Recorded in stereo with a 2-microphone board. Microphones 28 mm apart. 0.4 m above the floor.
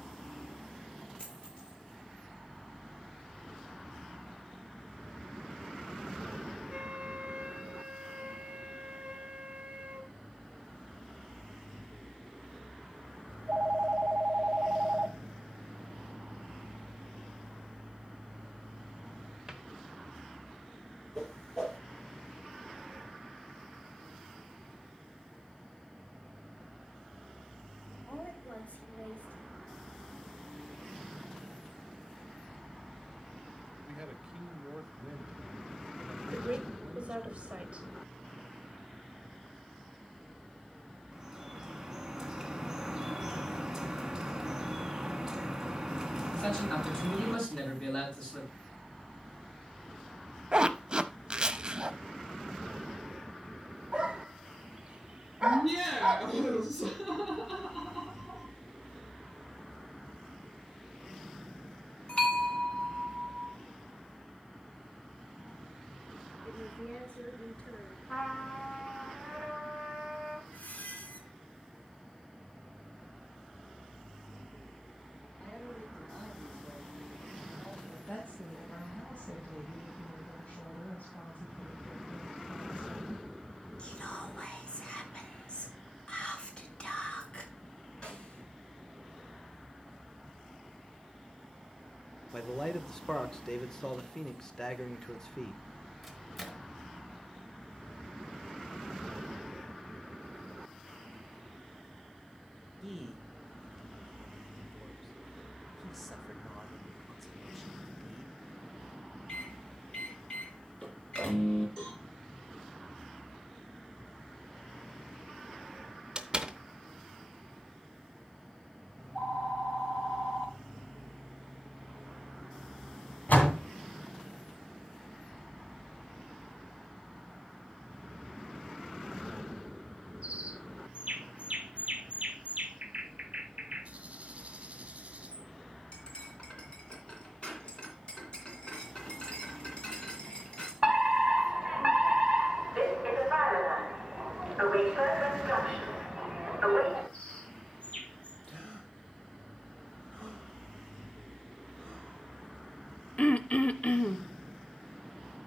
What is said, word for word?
We had a keen north wind. The rig was out of sight. Such an opportunity must never be allowed to slip. Yeah! That's the our house every day. Shoulder responsibility. It always happens after dark. By the light of the sparks, David saw the phoenix staggering to its feet. He, he suffered not in the consummation of deed. Await further instruction. Await.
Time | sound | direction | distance
1.2 | a dropped coin | 40° left (ahead or behind) | 6 m
6.7 | a flute | 40° right (ahead or behind) | 1.6 m
13.3 | a phone ringing | 40° right (ahead or behind) | 0.7 m
19.5 | a cupboard door | 15° right (ahead or behind) | 1.1 m
21.1 | a whoosh | 15° left (ahead or behind) | 2.5 m
28.1 | a woman speaking | 60° left (ahead or behind) | 2.5 m
33.9 | a man speaking | 25° right (ahead or behind) | 1.3 m
36.3 | a woman speaking | 35° right (ahead or behind) | 1.4 m
41.1 | dripping | 15° right (ahead or behind) | 1.3 m
46.4 | a man speaking | 30° left (ahead or behind) | 5.5 m
50.5 | a zipper | 30° right (ahead or behind) | 0.5 m
53.9 | a dog barking | 30° right (ahead or behind) | 1.3 m
55.4 | laughter | centre (ahead or behind) | 5 m
62.1 | a bell | 40° left (ahead or behind) | 1.6 m
66.4 | a woman speaking | 35° left (ahead or behind) | 4 m
68.1 | a trumpet | 30° left (ahead or behind) | 4 m
70.5 | a squeak | 85° left | 1.6 m
75.4 | a man speaking | 35° left (ahead or behind) | 3 m
78.1 | a woman speaking | 40° left (ahead or behind) | 2.5 m
83.8 | whispering | 40° left (ahead or behind) | 2 m
88.0 | a snare drum | 35° left (ahead or behind) | 4.5 m
92.3 | a man speaking | 20° left (ahead or behind) | 0.9 m
96.0 | a microwave | centre (ahead or behind) | 1.3 m
102.8 | a man speaking | centre (ahead or behind) | 1.3 m
109.3 | a microwave | 35° left (ahead or behind) | 5.5 m
111.8 | a cowbell | 35° left (ahead or behind) | 7.5 m
116.2 | a door slam | 25° right (ahead or behind) | 0.7 m
119.0 | a phone ringing | 10° left (ahead or behind) | 1.8 m
123.3 | a door slam | 70° left (ahead or behind) | 2 m
130.2 | a bird | 50° right (ahead or behind) | 1.0 m
135.9 | cutlery clinking | 40° left (ahead or behind) | 2.5 m
140.8 | a fire alarm | 25° right (ahead or behind) | 2.5 m
147.1 | a bird | 50° left (ahead or behind) | 2.5 m
148.4 | a gasp | 35° left (ahead or behind) | 4 m
153.2 | throat clearing | 50° left (ahead or behind) | 0.6 m